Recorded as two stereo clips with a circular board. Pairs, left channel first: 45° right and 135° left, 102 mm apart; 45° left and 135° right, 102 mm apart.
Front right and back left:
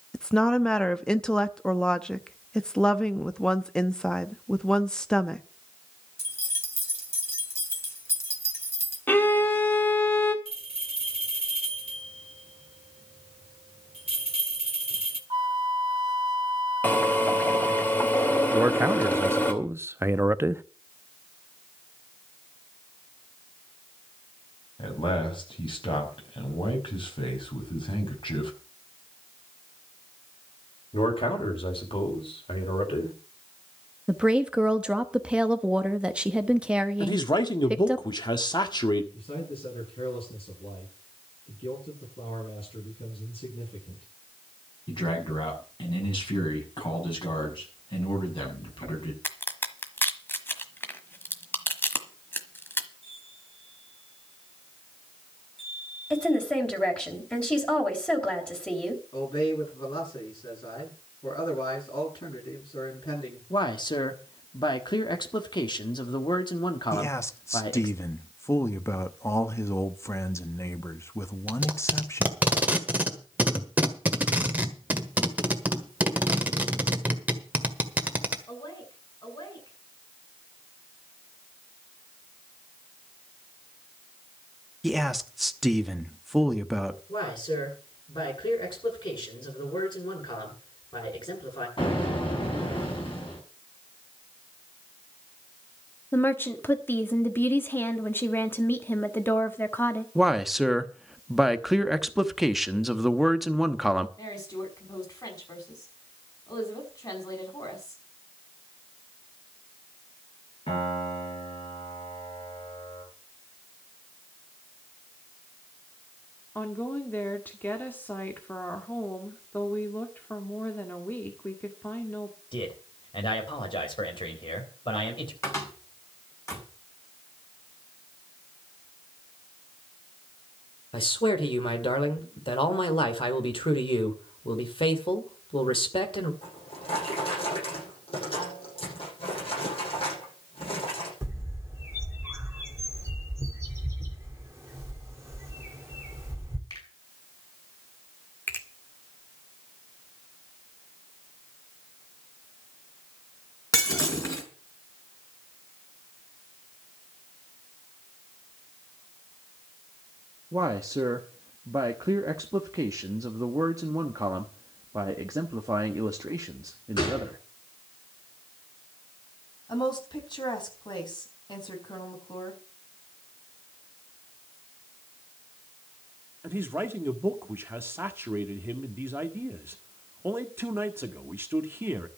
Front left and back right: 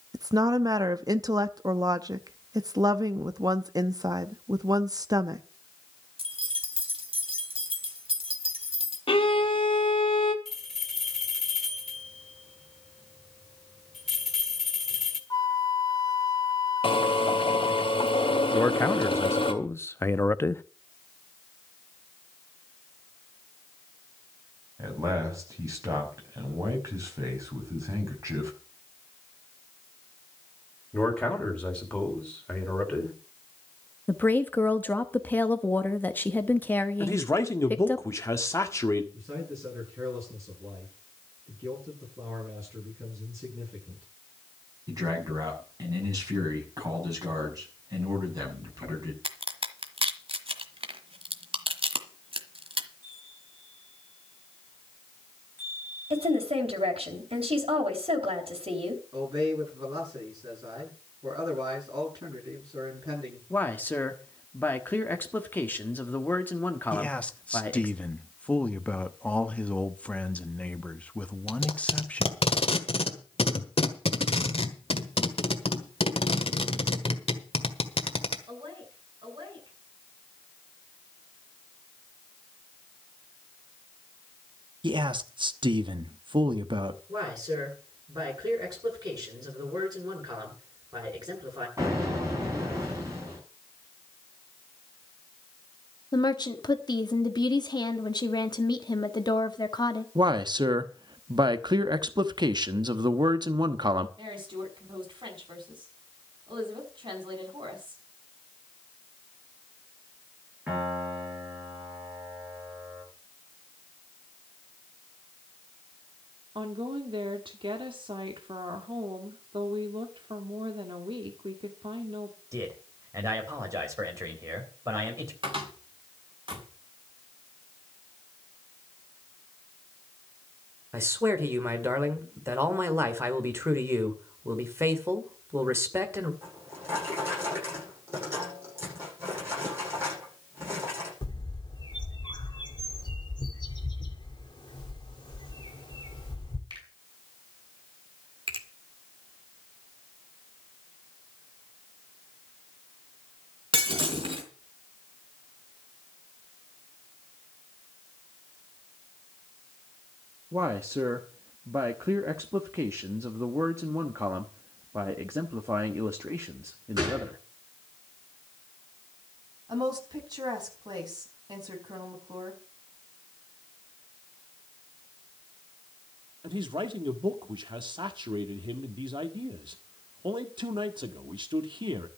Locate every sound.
0.1 s a woman speaking: 120° right, 0.6 m
6.2 s keys jangling: 110° right, 3 m
9.1 s a violin: 25° left, 1.4 m
10.4 s a bell: 135° left, 2 m
15.3 s a flute: 95° left, 1.8 m
16.8 s a drill: 25° left, 2.5 m
18.5 s a man speaking: 90° left, 0.5 m
24.8 s a man speaking: 75° right, 4.5 m
30.9 s a man speaking: 35° right, 3 m
34.1 s a woman speaking: 70° left, 1.1 m
37.0 s a man speaking: 10° right, 1.5 m
39.1 s a man speaking: 75° right, 8.5 m
44.9 s a man speaking: 80° right, 6.5 m
49.2 s a crack: 115° right, 1.3 m
53.0 s a chime: 65° right, 7.5 m
56.1 s a woman speaking: 125° right, 3.5 m
59.1 s a man speaking: 85° right, 8.5 m
63.5 s a man speaking: 20° right, 1.4 m
66.9 s a man speaking: 20° right, 0.9 m
71.5 s tape being pulled: 60° left, 1.6 m
78.5 s a woman speaking: 95° right, 7 m
84.8 s a man speaking: 135° right, 0.8 m
87.1 s a man speaking: 85° right, 10 m
91.8 s an explosion: 80° right, 7.5 m
96.1 s a woman speaking: 20° left, 1.4 m
100.2 s a man speaking: 135° right, 0.9 m
104.2 s a woman speaking: 95° right, 6 m
110.7 s a piano: 65° right, 8 m
116.5 s a woman speaking: 115° right, 1.9 m
122.5 s a man speaking: 75° right, 3.5 m
125.4 s a cupboard door: 105° right, 3.5 m
130.9 s a man speaking: 70° right, 2.0 m
136.4 s a drawer: 70° right, 9.5 m
141.2 s a bird: 75° left, 2.5 m
146.7 s a finger snap: 95° right, 6.5 m
148.5 s a finger snap: 115° right, 1.8 m
153.7 s breaking glass: 100° right, 4 m
160.5 s a man speaking: 175° left, 1.0 m
167.0 s a gunshot: 85° right, 10 m
169.7 s a woman speaking: 90° right, 4 m
176.4 s a man speaking: 160° right, 1.5 m